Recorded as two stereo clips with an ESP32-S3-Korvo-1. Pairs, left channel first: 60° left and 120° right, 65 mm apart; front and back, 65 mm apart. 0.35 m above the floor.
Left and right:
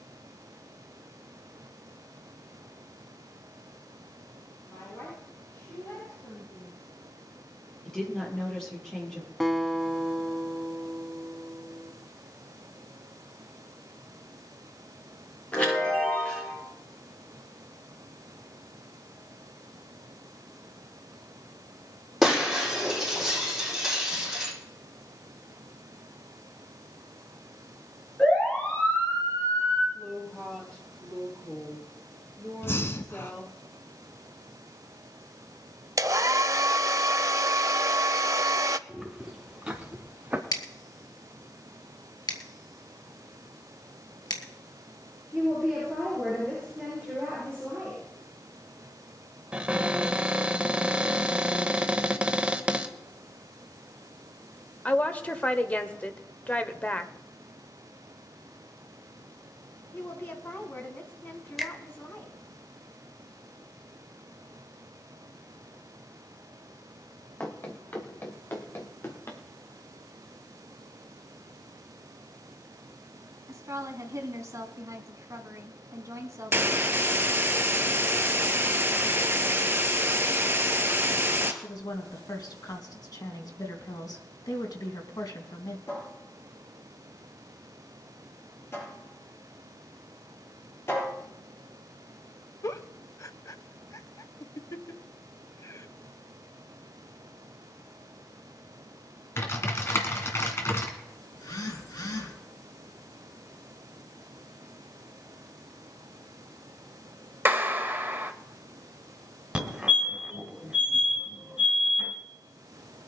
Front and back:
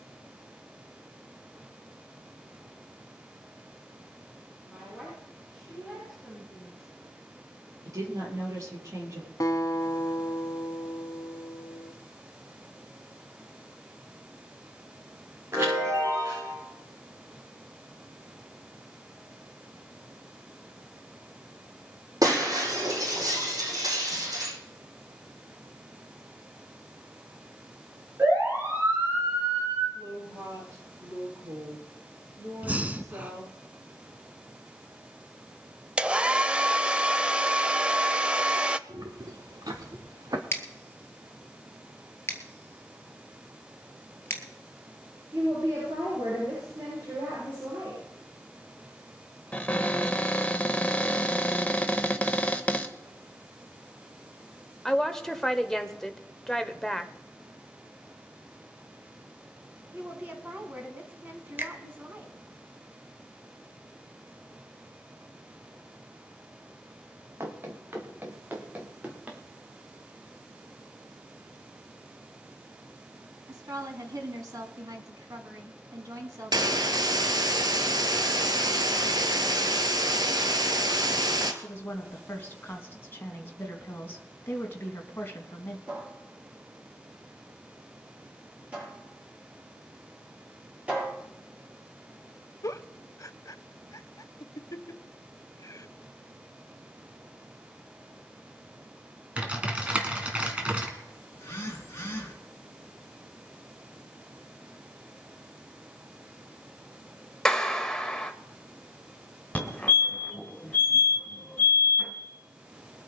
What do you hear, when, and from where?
4.6 s a woman speaking: 105° left, 7 m
7.8 s a woman speaking: 140° left, 6 m
9.4 s a guitar: 25° right, 1.0 m
15.5 s a chime: 130° left, 10 m
22.2 s breaking glass: 150° left, 9.5 m
28.2 s a siren: 130° left, 5.5 m; by 29.8 s 120° left, 6.5 m
29.9 s a woman speaking: 140° left, 8.5 m
32.6 s breathing: 115° left, 1.1 m
36.0 s a hair dryer: 110° right, 0.5 m
38.9 s footsteps: 150° left, 2 m; by 40.4 s 175° left, 2.5 m
40.5 s scissors: 55° left, 2 m
45.3 s a woman speaking: 140° left, 8.5 m
49.5 s a cupboard door: 60° right, 0.9 m
54.9 s a woman speaking: 75° left, 1.0 m
59.9 s a woman speaking: 120° left, 3 m
61.6 s a finger snap: 145° left, 1.4 m
67.4 s running footsteps: 125° left, 2.5 m; by 69.4 s 110° left, 3.5 m
73.5 s a woman speaking: 155° right, 2.5 m
76.5 s a hiss: 175° right, 1.4 m
81.6 s a woman speaking: 55° left, 2.5 m
85.9 s a cupboard door: 110° left, 8.5 m
92.6 s a giggle: 30° left, 0.7 m
99.4 s typing on a keyboard: 110° left, 1.9 m
101.3 s a phone buzzing: 50° left, 3 m
107.5 s a clap: 80° right, 1.1 m
109.5 s a fire alarm: 55° right, 2 m